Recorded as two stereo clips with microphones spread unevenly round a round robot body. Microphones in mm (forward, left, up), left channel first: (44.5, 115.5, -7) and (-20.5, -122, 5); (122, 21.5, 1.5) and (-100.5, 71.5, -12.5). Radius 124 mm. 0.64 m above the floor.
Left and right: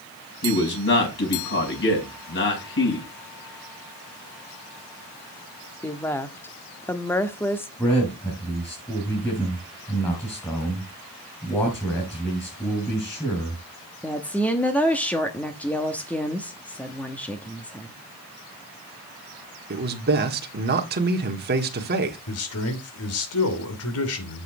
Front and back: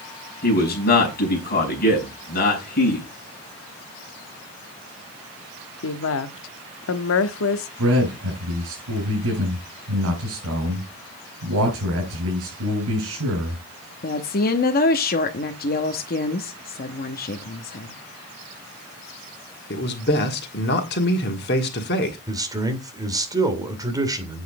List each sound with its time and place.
0.4 s a man speaking: 35° left, 4.5 m
5.8 s a woman speaking: 5° right, 1.0 m
7.8 s a man speaking: 155° left, 4 m
14.0 s a woman speaking: straight ahead, 0.9 m
19.7 s a man speaking: 60° right, 1.6 m
22.3 s a man speaking: 95° left, 2.5 m